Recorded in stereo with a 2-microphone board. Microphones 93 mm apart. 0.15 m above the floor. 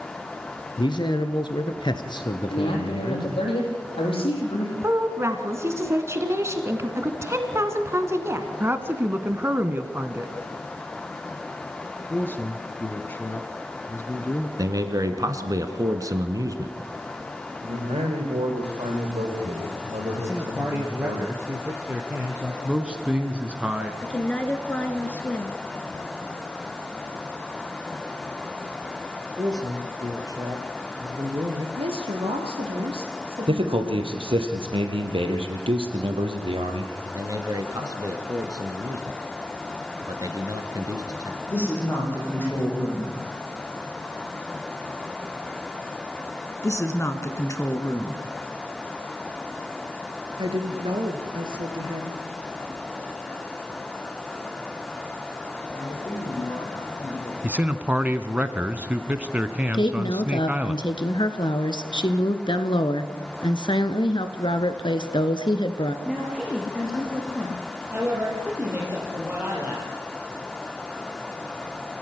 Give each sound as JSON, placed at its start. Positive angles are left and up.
{"t": 0.8, "sound": "a man speaking", "side_deg": 50, "distance_m": 2.0}
{"t": 2.5, "sound": "a man speaking", "side_deg": 65, "distance_m": 7.5}
{"t": 4.8, "sound": "a woman speaking", "side_deg": -30, "distance_m": 1.8}
{"t": 8.6, "sound": "a woman speaking", "side_deg": -20, "distance_m": 1.3}
{"t": 12.1, "sound": "a man speaking", "side_deg": 20, "distance_m": 1.5}
{"t": 14.6, "sound": "a man speaking", "side_deg": -35, "distance_m": 2.0}
{"t": 17.6, "sound": "a man speaking", "side_deg": -75, "distance_m": 6.5}
{"t": 20.2, "sound": "a man speaking", "side_deg": -20, "distance_m": 3.0}
{"t": 22.6, "sound": "a man speaking", "side_deg": -10, "distance_m": 2.0}
{"t": 24.0, "sound": "a woman speaking", "side_deg": 15, "distance_m": 2.0}
{"t": 29.4, "sound": "a man speaking", "side_deg": -40, "distance_m": 3.5}
{"t": 31.8, "sound": "a woman speaking", "side_deg": -65, "distance_m": 5.0}
{"t": 33.5, "sound": "a man speaking", "side_deg": -65, "distance_m": 3.0}
{"t": 37.1, "sound": "a man speaking", "side_deg": -40, "distance_m": 2.5}
{"t": 41.5, "sound": "a woman speaking", "side_deg": 25, "distance_m": 7.5}
{"t": 46.6, "sound": "a woman speaking", "side_deg": 30, "distance_m": 1.8}
{"t": 50.4, "sound": "a woman speaking", "side_deg": -60, "distance_m": 3.5}
{"t": 55.7, "sound": "a man speaking", "side_deg": 45, "distance_m": 9.5}
{"t": 57.4, "sound": "a man speaking", "side_deg": -15, "distance_m": 1.0}
{"t": 59.7, "sound": "a woman speaking", "side_deg": 55, "distance_m": 1.6}
{"t": 66.0, "sound": "a woman speaking", "side_deg": 0, "distance_m": 3.5}
{"t": 67.9, "sound": "a woman speaking", "side_deg": -20, "distance_m": 5.0}